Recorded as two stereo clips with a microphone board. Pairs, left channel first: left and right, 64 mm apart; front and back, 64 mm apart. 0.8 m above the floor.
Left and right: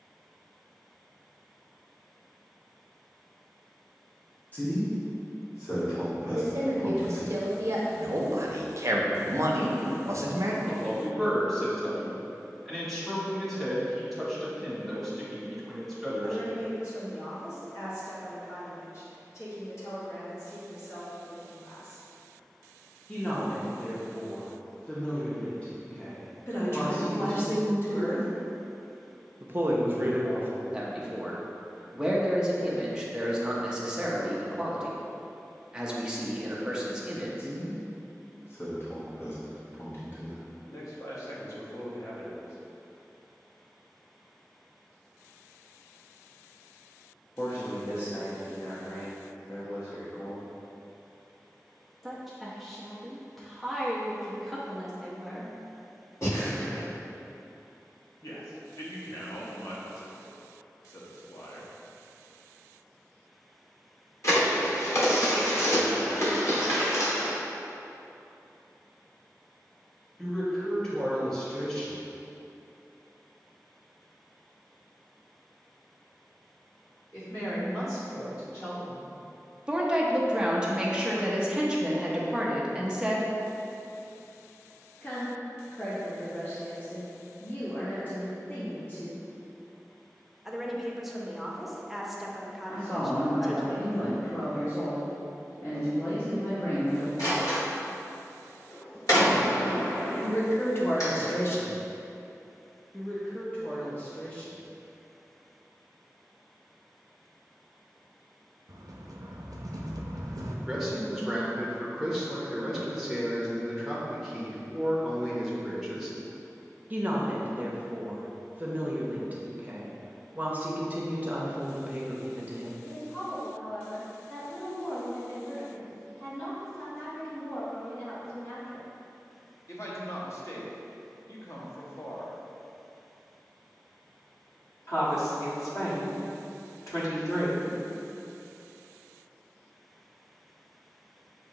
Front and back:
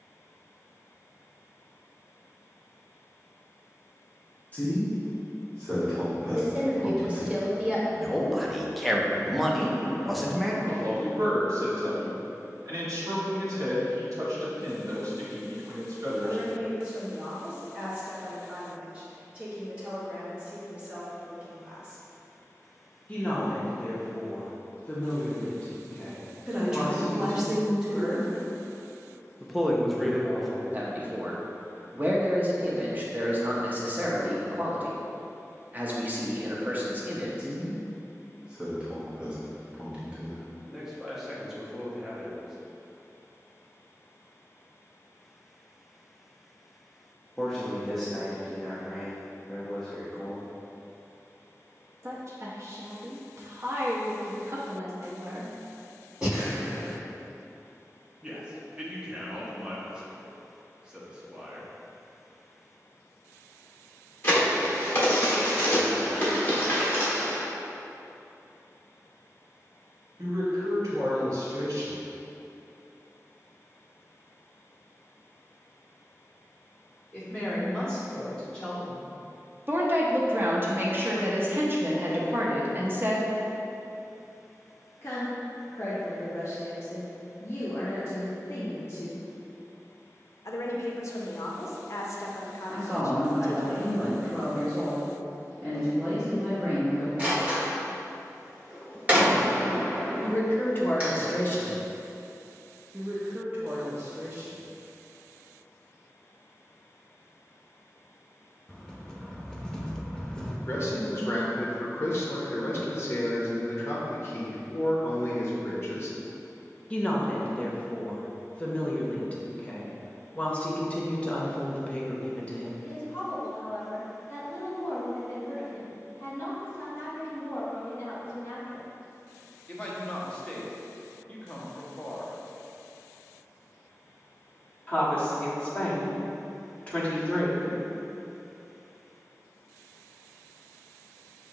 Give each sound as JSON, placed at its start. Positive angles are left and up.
{"t": 4.5, "sound": "a man speaking", "azimuth_deg": 45, "distance_m": 0.9}
{"t": 6.2, "sound": "a woman speaking", "azimuth_deg": -115, "distance_m": 0.9}
{"t": 7.9, "sound": "a man speaking", "azimuth_deg": -90, "distance_m": 0.6}
{"t": 10.6, "sound": "a man speaking", "azimuth_deg": 175, "distance_m": 1.5}
{"t": 16.2, "sound": "a woman speaking", "azimuth_deg": 115, "distance_m": 1.4}
{"t": 23.1, "sound": "a woman speaking", "azimuth_deg": 45, "distance_m": 0.7}
{"t": 26.5, "sound": "a woman speaking", "azimuth_deg": 105, "distance_m": 1.1}
{"t": 29.4, "sound": "a man speaking", "azimuth_deg": -95, "distance_m": 0.6}
{"t": 30.7, "sound": "a man speaking", "azimuth_deg": -155, "distance_m": 0.7}
{"t": 37.4, "sound": "a man speaking", "azimuth_deg": 115, "distance_m": 1.0}
{"t": 40.6, "sound": "a man speaking", "azimuth_deg": 95, "distance_m": 1.0}
{"t": 47.4, "sound": "a man speaking", "azimuth_deg": 80, "distance_m": 0.7}
{"t": 52.0, "sound": "a woman speaking", "azimuth_deg": 180, "distance_m": 0.6}
{"t": 56.2, "sound": "breathing", "azimuth_deg": 105, "distance_m": 1.8}
{"t": 58.2, "sound": "a man speaking", "azimuth_deg": 105, "distance_m": 0.9}
{"t": 64.2, "sound": "a crack", "azimuth_deg": 55, "distance_m": 1.3}
{"t": 70.2, "sound": "a man speaking", "azimuth_deg": 170, "distance_m": 1.9}
{"t": 77.1, "sound": "a woman speaking", "azimuth_deg": 75, "distance_m": 1.9}
{"t": 79.7, "sound": "a woman speaking", "azimuth_deg": -155, "distance_m": 0.6}
{"t": 85.0, "sound": "a woman speaking", "azimuth_deg": 40, "distance_m": 0.7}
{"t": 90.5, "sound": "a woman speaking", "azimuth_deg": -5, "distance_m": 0.5}
{"t": 92.7, "sound": "a man speaking", "azimuth_deg": 95, "distance_m": 1.2}
{"t": 97.2, "sound": "a door slam", "azimuth_deg": 110, "distance_m": 1.6}
{"t": 100.2, "sound": "a man speaking", "azimuth_deg": 50, "distance_m": 0.8}
{"t": 102.9, "sound": "a man speaking", "azimuth_deg": 145, "distance_m": 0.6}
{"t": 108.7, "sound": "a rattle", "azimuth_deg": -80, "distance_m": 0.5}
{"t": 110.7, "sound": "a man speaking", "azimuth_deg": 0, "distance_m": 0.6}
{"t": 116.9, "sound": "a woman speaking", "azimuth_deg": -55, "distance_m": 0.6}
{"t": 122.8, "sound": "a woman speaking", "azimuth_deg": 50, "distance_m": 1.5}
{"t": 129.7, "sound": "a man speaking", "azimuth_deg": 65, "distance_m": 0.7}
{"t": 134.9, "sound": "a woman speaking", "azimuth_deg": 65, "distance_m": 1.1}